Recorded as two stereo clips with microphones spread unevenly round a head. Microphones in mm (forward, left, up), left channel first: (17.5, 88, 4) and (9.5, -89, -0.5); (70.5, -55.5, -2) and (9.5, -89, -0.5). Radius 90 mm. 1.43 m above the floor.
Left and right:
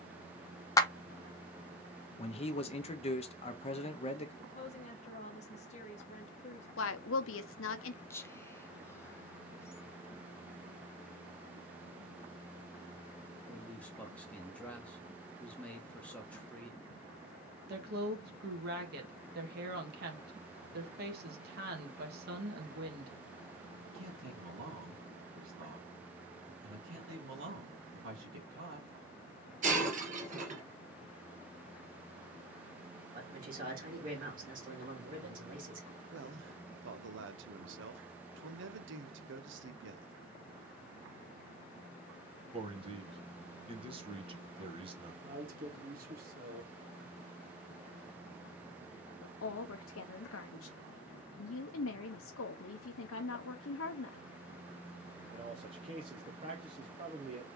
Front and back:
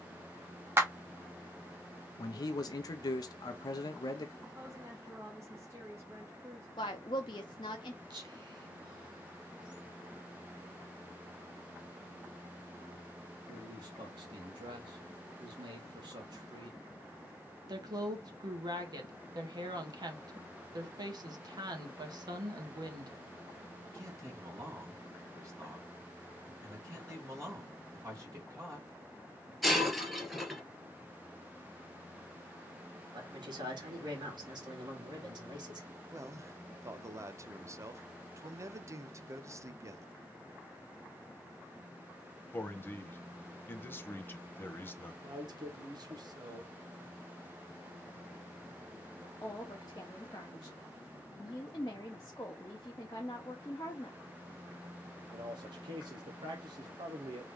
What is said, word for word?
When he was introduced, our president read the... Closing after all, this mysterious rent Cruz flat will be a snug and... A loose buckskin dress was made for such freedom. Their clothes grew ragged, their hair unkempt, their faces tanned by sun and wind. I can't take him along, Chris thought. And I can't leave him alone if I should get caught. But when she saw a tiny grey mouse nestling among the ribbons and laces... Well, thought the lad to himself, 'twill never do to go to sleep yet. For indeed, in this region there is none. I'd get loose yourself. All work together in partnership. You and Mary must scold me if you think I'm not working hard enough. In all such cases, the practice is probably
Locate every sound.
0.8 s a clap: 155° left, 0.6 m
2.2 s a man speaking: 35° left, 0.6 m
4.4 s a woman speaking: 140° left, 0.8 m
6.8 s a woman speaking: 75° left, 0.7 m
8.1 s whispering: 165° left, 0.7 m
13.5 s a man speaking: 170° left, 1.1 m
17.7 s a woman speaking: 130° right, 1.4 m
23.9 s a man speaking: 110° right, 1.7 m
29.6 s breaking glass: 65° right, 2 m
33.1 s a man speaking: 140° right, 2 m
36.1 s a man speaking: 105° right, 0.8 m
42.5 s a man speaking: 30° right, 1.1 m
45.2 s a man speaking: 135° right, 1.5 m
49.2 s a woman speaking: 95° left, 0.6 m
55.3 s a man speaking: 155° right, 0.7 m